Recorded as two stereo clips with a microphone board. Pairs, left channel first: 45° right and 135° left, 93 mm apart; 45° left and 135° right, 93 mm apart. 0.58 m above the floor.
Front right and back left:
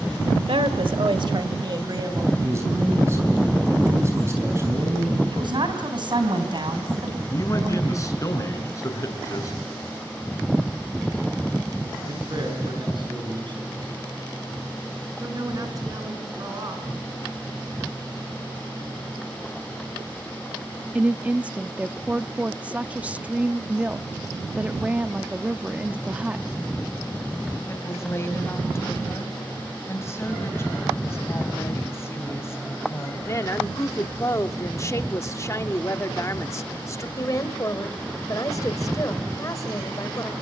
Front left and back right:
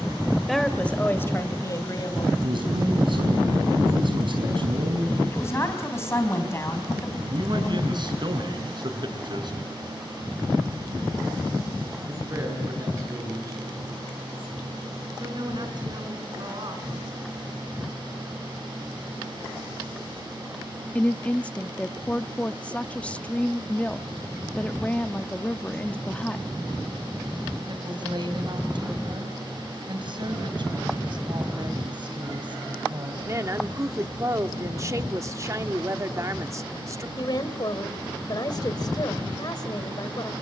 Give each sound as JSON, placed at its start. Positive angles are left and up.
{"t": 0.5, "sound": "a woman speaking", "azimuth_deg": 135, "distance_m": 2.0}
{"t": 2.4, "sound": "a man speaking", "azimuth_deg": -165, "distance_m": 4.0}
{"t": 5.3, "sound": "a woman speaking", "azimuth_deg": 105, "distance_m": 4.0}
{"t": 7.3, "sound": "a man speaking", "azimuth_deg": -100, "distance_m": 6.0}
{"t": 12.1, "sound": "a man speaking", "azimuth_deg": 170, "distance_m": 9.0}
{"t": 15.2, "sound": "a woman speaking", "azimuth_deg": -175, "distance_m": 5.5}
{"t": 20.9, "sound": "a woman speaking", "azimuth_deg": 90, "distance_m": 0.6}
{"t": 27.7, "sound": "a woman speaking", "azimuth_deg": -105, "distance_m": 5.0}
{"t": 33.2, "sound": "a woman speaking", "azimuth_deg": -90, "distance_m": 1.0}
{"t": 37.2, "sound": "a woman speaking", "azimuth_deg": 5, "distance_m": 2.5}